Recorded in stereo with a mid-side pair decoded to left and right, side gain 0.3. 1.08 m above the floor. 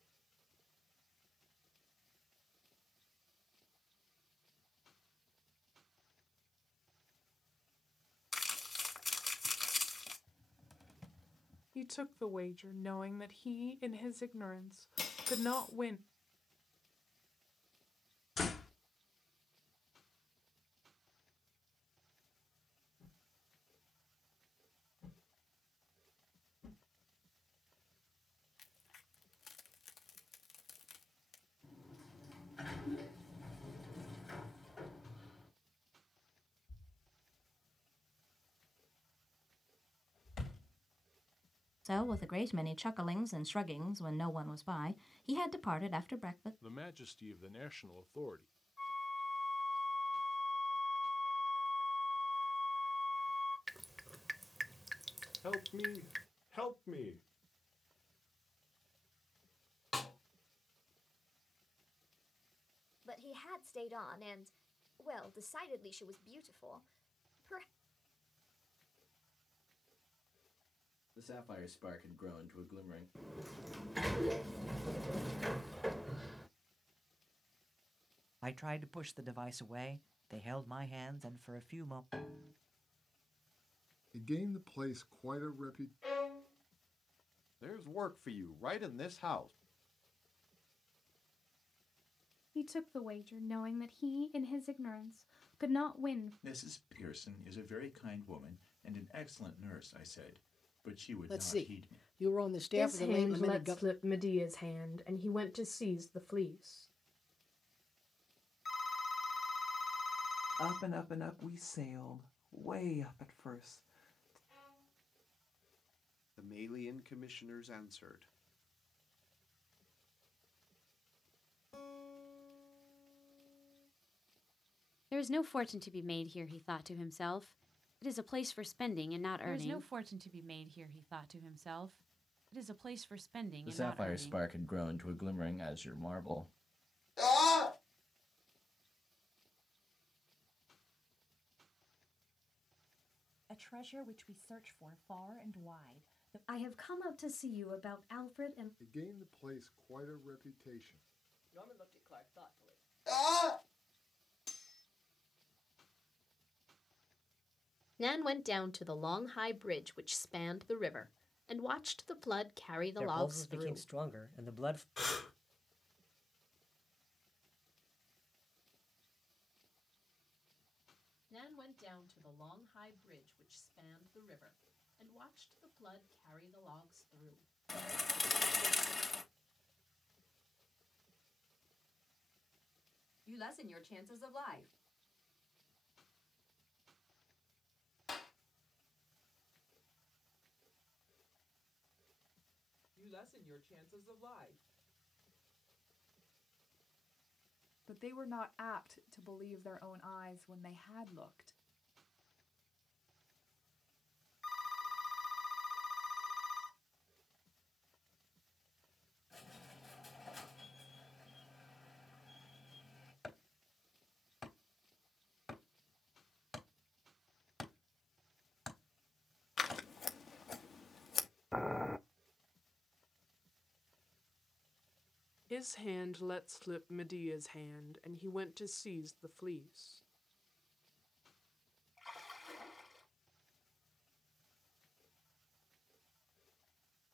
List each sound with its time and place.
8.3 s crumpling: 30° left, 2.5 m
10.3 s a cupboard door: 10° left, 1.0 m
11.8 s a woman speaking: 25° left, 0.8 m
15.0 s cutlery clinking: 65° left, 0.9 m
18.4 s a door slam: 55° left, 1.2 m
23.0 s a whoosh: 50° left, 2 m
28.6 s a crack: 70° left, 0.8 m
31.6 s a sliding door: 25° left, 1.6 m
36.7 s a thud: 65° left, 2.5 m
41.9 s a woman speaking: straight ahead, 1.0 m
46.6 s a man speaking: 15° left, 0.5 m
48.8 s a flute: 35° left, 2 m
53.7 s dripping: 15° right, 0.5 m
55.4 s a man speaking: 45° left, 1.5 m
59.9 s a snare drum: 35° left, 1.5 m
63.0 s a woman speaking: 25° left, 1.1 m
71.2 s a man speaking: 70° left, 1.3 m
73.2 s a sliding door: 10° right, 0.5 m
78.4 s a man speaking: 20° right, 0.6 m
82.1 s a piano: straight ahead, 0.9 m
84.1 s a man speaking: 5° left, 1.0 m
86.0 s a violin: 45° left, 2.5 m
87.6 s a man speaking: 65° left, 0.6 m
92.5 s a woman speaking: 55° left, 0.6 m
96.4 s a man speaking: 70° left, 1.3 m
101.3 s a man speaking: 40° left, 0.6 m
102.8 s a woman speaking: 20° left, 1.0 m
108.7 s a phone ringing: 60° left, 1.1 m
110.6 s a woman speaking: 70° left, 0.8 m
114.5 s a violin: 65° left, 3 m
116.4 s a man speaking: 70° left, 0.8 m
121.7 s a guitar: 65° left, 2.5 m
125.1 s a woman speaking: 30° left, 0.6 m
129.5 s a woman speaking: 60° right, 0.5 m
133.7 s a man speaking: straight ahead, 0.8 m
137.2 s a scream: 45° left, 1.6 m
143.5 s a woman speaking: straight ahead, 0.8 m
146.5 s a woman speaking: 70° left, 1.1 m
148.8 s a man speaking: 35° left, 0.7 m
151.5 s a man speaking: 50° left, 2 m
153.1 s a scream: 55° left, 0.9 m
154.5 s cutlery clinking: 65° left, 1.8 m
158.0 s a woman speaking: 25° left, 0.9 m
163.0 s a man speaking: 10° left, 0.8 m
165.0 s breathing: 60° left, 2.5 m
171.3 s a woman speaking: 70° left, 2.5 m
177.7 s a bird: 35° left, 2 m
183.3 s a woman speaking: 55° left, 3 m
188.1 s a clap: 65° left, 2.5 m
193.0 s a woman speaking: 65° left, 2.5 m
197.9 s a woman speaking: 55° left, 0.8 m
204.4 s a phone ringing: 40° left, 1.0 m
209.3 s a squeak: 30° left, 2 m
213.2 s chopping: 40° left, 2.5 m
219.6 s scissors: 65° left, 0.7 m
221.5 s boiling: straight ahead, 0.5 m
225.5 s a woman speaking: 15° left, 0.6 m
232.0 s a splash: 25° left, 2 m